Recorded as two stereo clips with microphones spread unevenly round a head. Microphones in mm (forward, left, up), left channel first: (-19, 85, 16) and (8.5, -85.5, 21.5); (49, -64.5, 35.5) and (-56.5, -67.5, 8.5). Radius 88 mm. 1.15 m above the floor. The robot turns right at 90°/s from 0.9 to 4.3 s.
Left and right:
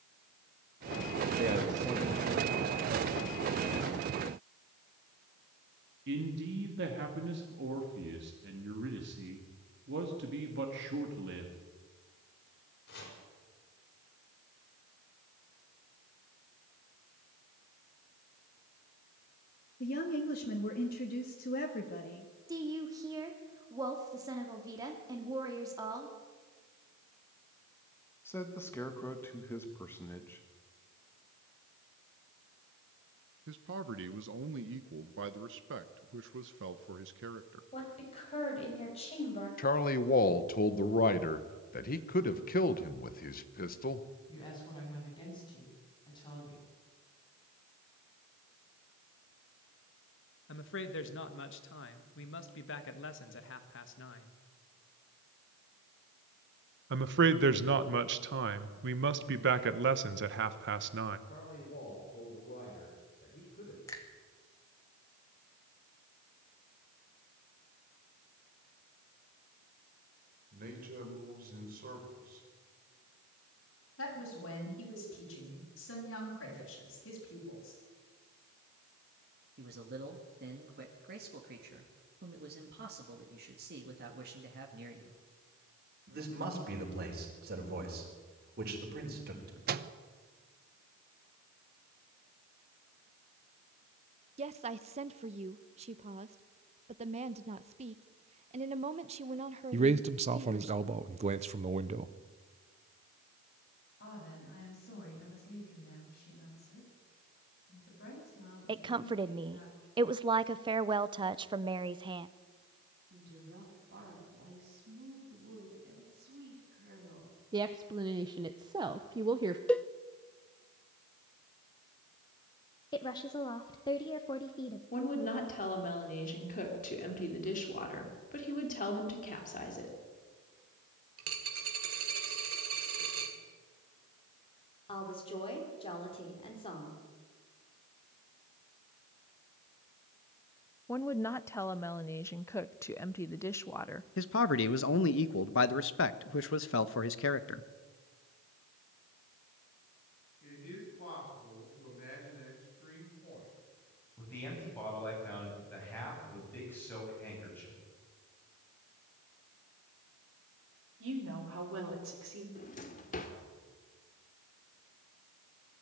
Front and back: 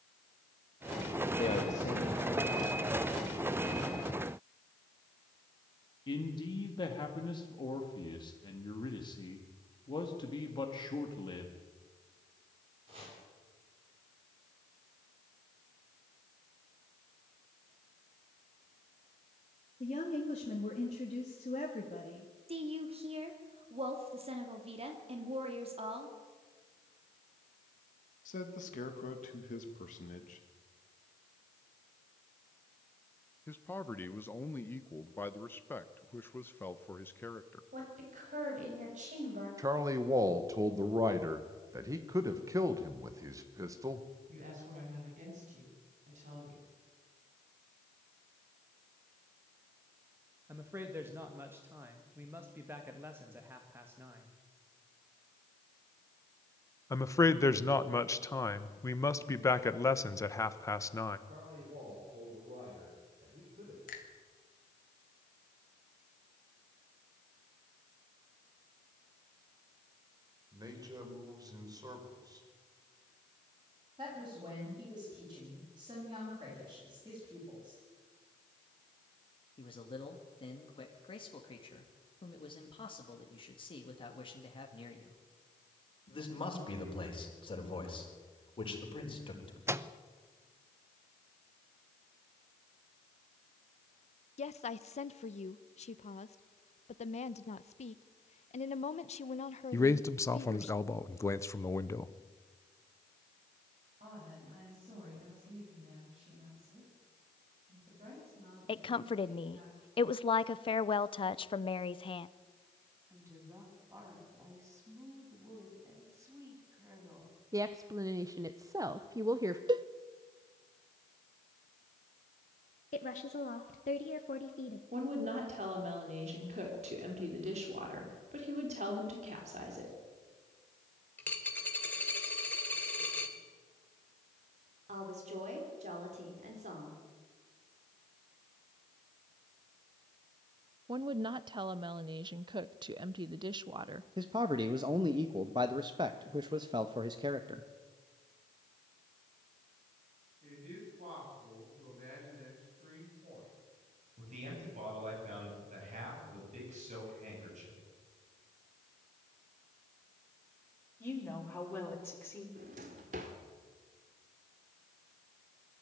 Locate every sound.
1.4 s a man speaking: 40° right, 1.7 m; by 2.8 s 85° left, 1.7 m
6.1 s a man speaking: 50° right, 1.8 m
12.9 s chopping: 130° left, 6 m
19.8 s a woman speaking: 60° left, 1.7 m
22.5 s a woman speaking: 150° right, 2.5 m
28.2 s a man speaking: 20° left, 1.9 m
33.5 s a man speaking: 75° right, 1.0 m
37.7 s a woman speaking: 160° left, 5.5 m
39.6 s a man speaking: 130° left, 1.2 m
44.3 s a woman speaking: 165° left, 9 m
50.5 s a man speaking: 110° left, 1.8 m
56.9 s a man speaking: 65° right, 1.3 m
61.3 s a man speaking: 145° left, 5 m
63.9 s a finger snap: 25° left, 2 m
70.5 s a man speaking: 125° right, 5 m
74.0 s a woman speaking: 115° left, 7.5 m
79.6 s a man speaking: 45° right, 2 m
86.1 s a man speaking: 40° right, 4 m
89.7 s a microwave: 120° right, 0.9 m
94.4 s a woman speaking: 25° right, 0.9 m
99.7 s a man speaking: 70° right, 0.8 m
104.0 s a woman speaking: 135° left, 9.5 m
108.7 s a woman speaking: 30° right, 0.7 m
113.1 s a woman speaking: 115° right, 9 m
117.5 s a woman speaking: 145° right, 0.8 m
119.7 s a cowbell: straight behind, 0.5 m
122.9 s a woman speaking: 35° left, 1.0 m
124.9 s a woman speaking: 145° left, 3 m
131.2 s a dropped coin: 70° right, 2.5 m
134.9 s a woman speaking: 160° left, 4 m
140.9 s a woman speaking: 170° left, 0.6 m
144.2 s a man speaking: 115° left, 0.9 m
150.4 s a man speaking: 145° left, 9 m
154.2 s a man speaking: straight behind, 9.5 m
161.0 s a woman speaking: 75° right, 4 m
162.6 s a drawer: 150° left, 1.9 m